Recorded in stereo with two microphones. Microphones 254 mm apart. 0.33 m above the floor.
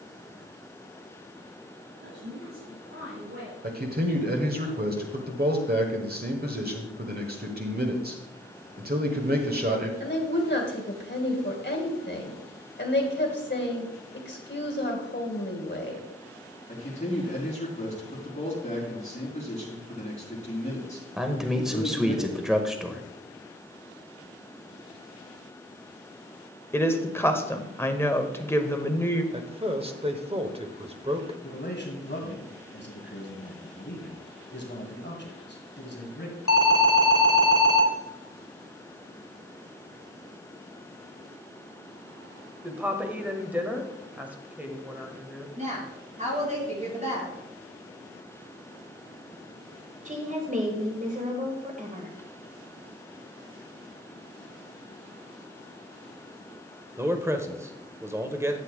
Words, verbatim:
I continued at his request to put the balls back in the same position for the next fifteen minutes, until he could make the shot. And they would not take a penny for anything, and they kept saying, "Excuse our homely way." I continued at his request to put the balls back in the same position for the next fifteen minutes. I'm to meet some Swedes at the drugstore. It is the custom, I know, to give them a new... At first they thought it was broken. The relation loving, as it occurs in man believing, is not an object. It is a break. Did Papa eat any dinner? Asked Katie one afternoon. Now, how will they figure the bad? She has made me miserable forever. Lower Presence was altogether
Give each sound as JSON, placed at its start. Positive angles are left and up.
{"t": 2.0, "sound": "a woman speaking", "side_deg": -60, "distance_m": 5.5}
{"t": 3.6, "sound": "a man speaking", "side_deg": -40, "distance_m": 1.1}
{"t": 10.0, "sound": "a woman speaking", "side_deg": 45, "distance_m": 2.0}
{"t": 16.7, "sound": "a man speaking", "side_deg": 30, "distance_m": 3.5}
{"t": 21.2, "sound": "a man speaking", "side_deg": 0, "distance_m": 0.9}
{"t": 26.7, "sound": "a woman speaking", "side_deg": 10, "distance_m": 0.9}
{"t": 29.3, "sound": "a man speaking", "side_deg": -25, "distance_m": 0.9}
{"t": 31.4, "sound": "a man speaking", "side_deg": 45, "distance_m": 1.8}
{"t": 36.5, "sound": "an alarm", "side_deg": 70, "distance_m": 2.0}
{"t": 42.6, "sound": "a woman speaking", "side_deg": -5, "distance_m": 1.2}
{"t": 45.6, "sound": "a woman speaking", "side_deg": -30, "distance_m": 4.5}
{"t": 50.0, "sound": "a woman speaking", "side_deg": -30, "distance_m": 1.5}
{"t": 57.0, "sound": "a man speaking", "side_deg": -10, "distance_m": 0.9}